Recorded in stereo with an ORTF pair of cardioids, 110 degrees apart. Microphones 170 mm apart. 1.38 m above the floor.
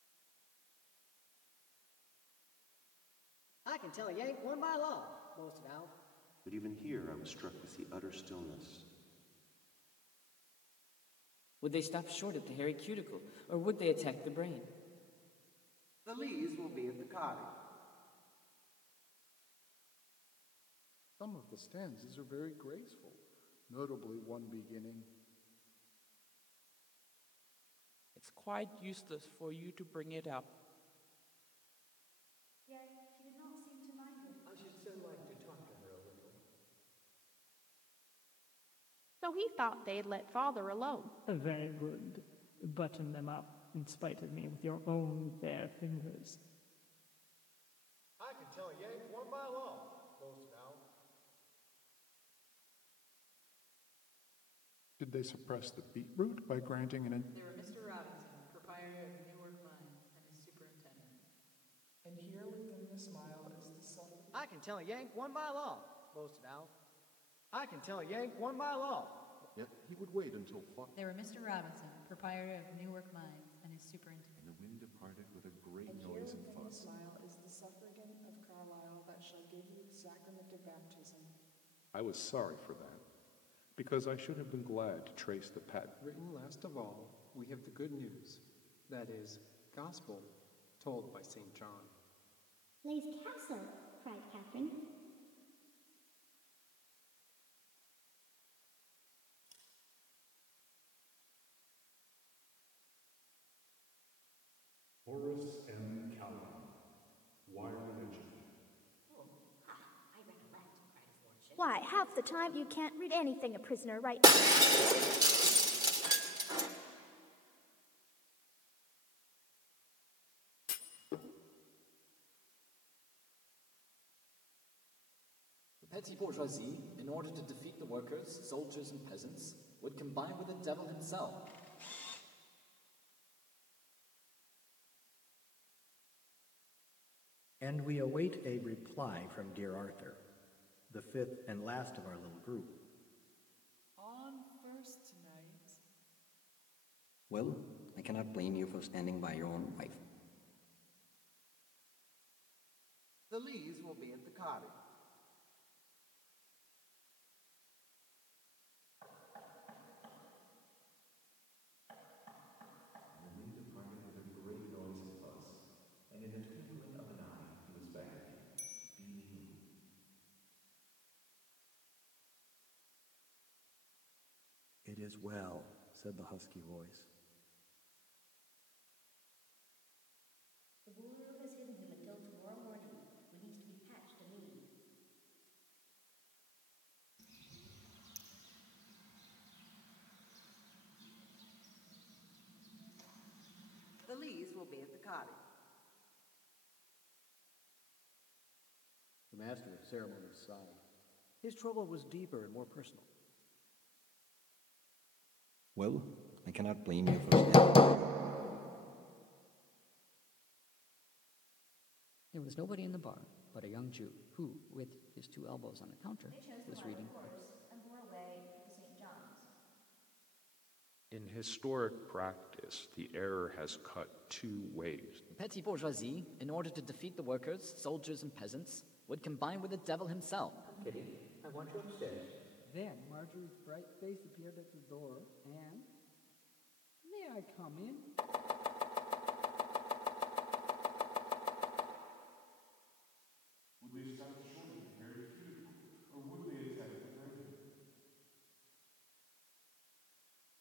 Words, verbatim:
I can tell you ain't one by law, boasted Alf. But even here I was struck with the utter stillness. Would they stop short at the hairy cuticle, or would they attack the brain? The Lees will be at the cottage. Some of the stanzas are very graceful, notably one beginning, "It's quite useless for you to bring it up." Yet she did not seem to mind it. I should so like to talk to her a little. So he thought they'd let Father alone. Very good. Button them up, in spite of me, with your own bare fingers. I can tell you ain't one by law, boasted Alf. Did they suppress the beetroot by granting an... In- they were Mister Robinson, proprietor of Newark Mine, and his superintendent. And here within the smile is the sun. I can tell you ain't one by law, boasted Alf. I can tell you ain't one by law. Yet he would wait until... Fa- they were Mister Robinson, proprietor of Newark Mine, and his superintendent. And the wind departed with a great and noise and fuss. And here within the smile is the suffragan of Carlisle that shall give you the sacrament of baptism. I was sorry for that, because I should have been glad to trace the patent. Written last of all, we have the good news, that is, gospel, told by Saint John. Lee's castle, cried Catherine. Horace M. Callan, Wire Religion. Oh, I recollect, cried his lordship. Why, half the time you can't read anything a prisoner writes. The petty bourgeoisie, in order to defeat the workers, soldiers, and peasants, would combine with the devil himself. And we await a reply from dear Arthur, the fifth and last of our little group. On first tonight. Well, I cannot blame you for standing by your own wife. The Lees will be at the cottage. And the wind departed with a great noise and fuss, and in the twinkling of an eye he was back again, beaming. It is well, said the husky voice. The wound has hidden him until tomorrow morning, when he's to be patched anew. The Lees will be at the cottage. The master of ceremonies sighed. His trouble was deeper and more personal. Well, I cannot blame you for standing. There was nobody in the bar but a young Jew who, with his two elbows on the counter, was reading. And bore away to Saint John's. In historic practice, the error has cut two ways. The petty bourgeoisie, in order to defeat the workers, soldiers, and peasants, would combine with the devil himself. Kitty, I want you upstairs. Then Marjorie's bright face appeared at the door, and... May I come in? Would they stop short of the hairy cuticle, or would they attack the brain?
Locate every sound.
3.6 s a man speaking: 45° left, 1.3 m
6.5 s a man speaking: 5° right, 2.5 m
11.6 s a man speaking: 35° left, 1.3 m
16.1 s a woman speaking: 10° right, 3 m
21.2 s a man speaking: 30° left, 1.0 m
28.2 s a woman speaking: straight ahead, 0.7 m
32.7 s a woman speaking: 60° right, 8 m
34.5 s a man speaking: 20° right, 5 m
39.2 s a woman speaking: 5° right, 0.7 m
41.3 s a woman speaking: 30° left, 0.6 m
48.2 s a man speaking: 10° right, 4 m
55.0 s a man speaking: 50° left, 0.9 m
57.3 s a woman speaking: 20° right, 5 m
62.0 s a woman speaking: 10° right, 5 m
64.3 s a man speaking: 5° right, 1.1 m
67.5 s a man speaking: 10° left, 1.5 m
69.6 s a man speaking: 25° right, 1.3 m
71.0 s a woman speaking: 55° left, 1.7 m
74.4 s a man speaking: 60° right, 1.9 m
75.9 s a woman speaking: 70° right, 3 m
81.9 s a man speaking: 50° left, 1.0 m
86.0 s a man speaking: 20° left, 1.5 m
92.8 s a woman speaking: 35° right, 2.5 m
99.5 s scissors: 20° right, 9 m
105.1 s a man speaking: 50° right, 4.5 m
109.1 s a woman speaking: 70° right, 5 m
111.6 s a woman speaking: 10° left, 0.7 m
114.2 s breaking glass: 25° right, 2 m
120.7 s a clunk: 65° left, 1.0 m
125.8 s a man speaking: 20° right, 3 m
131.4 s a camera shutter: 10° left, 1.5 m
137.6 s a man speaking: 10° left, 1.0 m
144.0 s a woman speaking: 30° right, 2.5 m
147.3 s a man speaking: 55° left, 1.2 m
153.3 s a woman speaking: 25° right, 1.9 m
159.0 s knocking: 45° right, 9 m
163.1 s a man speaking: 40° right, 7 m
168.6 s a bicycle bell: 20° right, 4 m
174.8 s a man speaking: 15° right, 0.9 m
180.9 s a woman speaking: 40° right, 8 m
187.2 s a bird: 40° right, 5.5 m
194.1 s a woman speaking: 15° left, 1.9 m
199.3 s a man speaking: 30° left, 1.2 m
201.4 s a man speaking: 40° left, 0.7 m
205.8 s a man speaking: 45° right, 0.9 m
207.1 s hammering: 30° left, 0.6 m
212.3 s a man speaking: 30° left, 0.8 m
216.3 s a woman speaking: 40° right, 8.5 m
221.1 s a man speaking: 5° right, 0.7 m
225.3 s a man speaking: 5° left, 0.8 m
230.6 s a man speaking: 15° right, 4.5 m
232.7 s a man speaking: 30° left, 1.1 m
238.2 s chopping: 30° left, 1.8 m
243.8 s a man speaking: 30° right, 8 m